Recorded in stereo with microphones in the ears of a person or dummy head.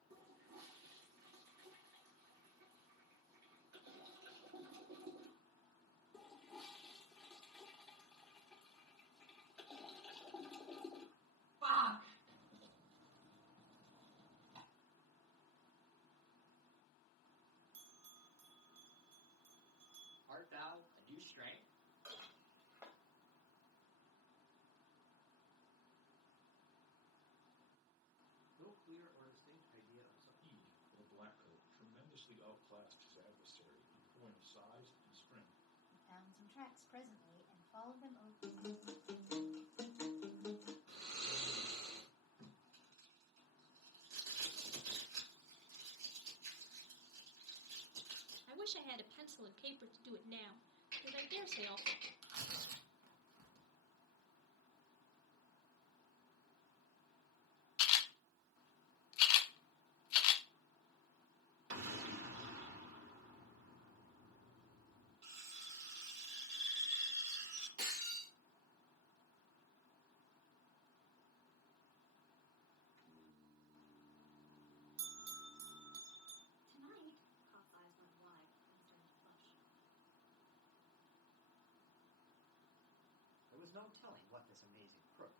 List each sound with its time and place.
0.1 s a toilet flushing: 55° right (ahead or behind), 1.1 m
6.1 s a toilet flushing: 5° left (ahead or behind), 1.1 m
11.6 s a shout: 50° right (ahead or behind), 1.3 m
17.7 s a bell: 75° right (ahead or behind), 1.6 m
20.3 s a man speaking: 85° right, 1.9 m
22.1 s dishes clattering: 10° right (ahead or behind), 1.0 m
28.6 s a man speaking: 65° right (ahead or behind), 1.3 m
30.4 s a man speaking: 80° right, 3 m
35.9 s a woman speaking: 20° left (ahead or behind), 0.9 m
38.4 s a guitar: 10° left (ahead or behind), 1.2 m
40.9 s snoring: 65° right (ahead or behind), 3.5 m
42.4 s tape being pulled: 80° right, 3 m
48.5 s a woman speaking: 55° right (ahead or behind), 0.6 m
50.9 s typing on a keyboard: 80° right, 3.5 m
52.2 s tearing paper: 90° right, 1.2 m
57.8 s a camera shutter: 75° left (ahead or behind), 0.6 m
61.7 s an explosion: 90° right, 2 m
65.2 s cutlery clinking: 60° right (ahead or behind), 1.9 m
67.8 s breaking glass: 45° right (ahead or behind), 1.9 m
73.0 s singing: 80° right, 3 m
75.0 s a bell: 75° right (ahead or behind), 1.7 m
76.7 s a woman speaking: 85° right, 2.5 m
83.5 s a man speaking: 50° right (ahead or behind), 0.8 m